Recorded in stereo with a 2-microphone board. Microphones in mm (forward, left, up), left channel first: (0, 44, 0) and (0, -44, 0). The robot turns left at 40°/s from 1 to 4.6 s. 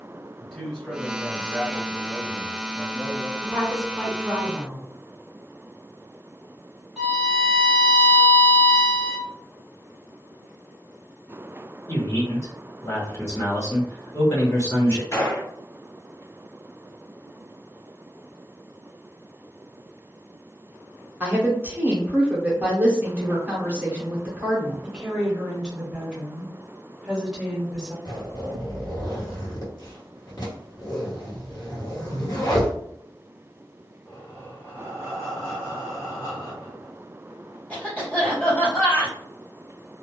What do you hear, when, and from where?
0.4 s a man speaking: 15° left, 1.5 m; by 3.3 s 80° right, 1.5 m
3.4 s a woman speaking: 5° left (ahead or behind), 0.9 m; by 4.9 s 15° right (ahead or behind), 0.9 m
7.0 s a violin: 5° left (ahead or behind), 1.3 m
11.9 s a man speaking: 35° left (ahead or behind), 0.9 m
15.1 s a gunshot: 35° left (ahead or behind), 1.4 m
21.2 s a woman speaking: 15° right (ahead or behind), 0.8 m
24.8 s a woman speaking: 10° right (ahead or behind), 1.1 m
28.1 s a zipper: 50° left (ahead or behind), 1.2 m
34.0 s breathing: 30° left (ahead or behind), 1.3 m
37.7 s a cough: 15° left (ahead or behind), 1.9 m